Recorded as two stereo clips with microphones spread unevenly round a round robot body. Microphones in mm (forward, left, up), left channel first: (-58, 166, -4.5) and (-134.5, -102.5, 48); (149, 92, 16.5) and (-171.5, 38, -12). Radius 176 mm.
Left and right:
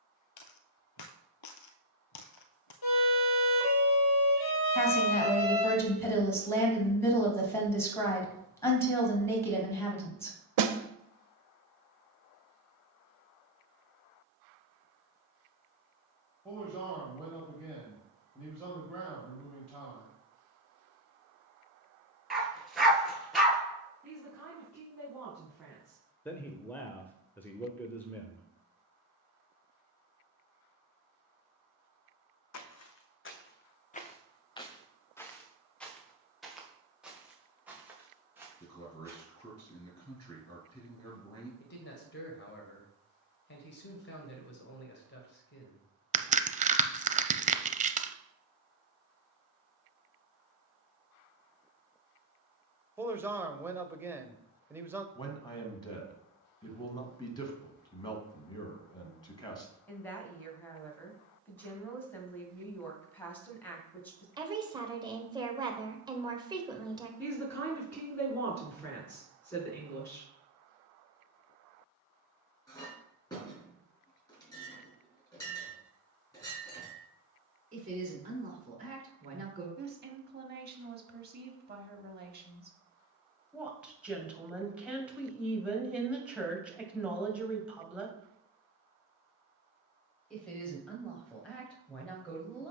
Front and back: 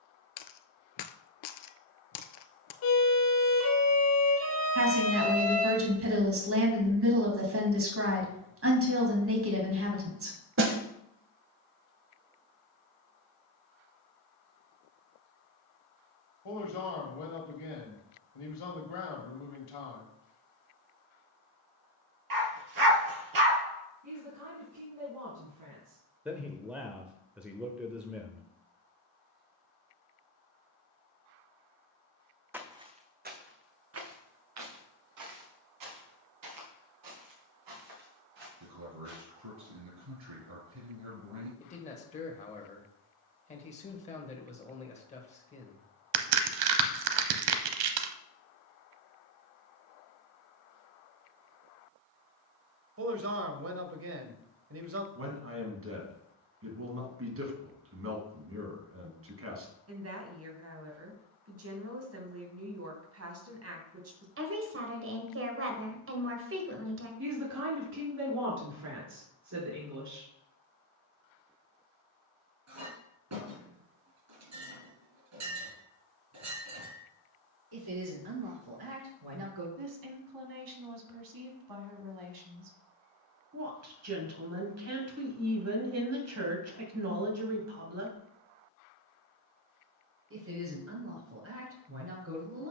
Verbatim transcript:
Passing that way, the virgin pitiless land in the middle of the fen descried, untilled and naked of inhabitants. Fuller's arm went up again, and he was on the ground, removing time. He's the kind of king they want in France. Then he laughed as he looked at his men. The cleverest crooks in the country are pitting their brain. It did not stir, however, and he soon found that it was only a stuffed skin. Fuller's arm went up again, and he was on... When I am dead, it will not be difficult to melt the mirror and to cast it. In that year, however, the General Assembly of New York passed an act which... Every Saturday in fair weather, and more frequently... He's the kind of king they want in France, said the English. If it is an unlawful act, why not go... This inclination was perceived by her relations. What, gentlemen, can't we even in the church acknowledge a republic? If it is an unlawful act, why not go to the law?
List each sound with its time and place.
0.4 s a dropped coin: 40° left, 0.8 m
2.8 s a violin: 55° left, 2.5 m
4.8 s a woman speaking: 150° left, 3 m
10.6 s a snare drum: 120° right, 0.8 m
16.4 s a man speaking: 10° right, 1.6 m
22.3 s a dog barking: 165° left, 2.5 m
24.0 s a woman speaking: 160° left, 3 m
26.2 s a man speaking: 120° left, 0.8 m
32.5 s footsteps: 105° left, 1.1 m; by 39.2 s 175° left, 4.5 m
38.6 s a man speaking: 155° left, 5 m
41.6 s a man speaking: 75° left, 1.9 m
46.1 s a crack: 175° right, 0.7 m
53.0 s a man speaking: 165° left, 1.2 m
55.1 s a man speaking: 145° left, 2.5 m
59.9 s a woman speaking: 150° left, 2.5 m
64.4 s a woman speaking: 175° left, 1.6 m
67.2 s a woman speaking: 155° left, 4 m
72.7 s a clink: 150° left, 5 m
77.7 s a woman speaking: 170° right, 4 m
79.8 s a woman speaking: 165° right, 2.5 m
83.5 s a woman speaking: 165° left, 3 m
90.3 s a woman speaking: 155° left, 2 m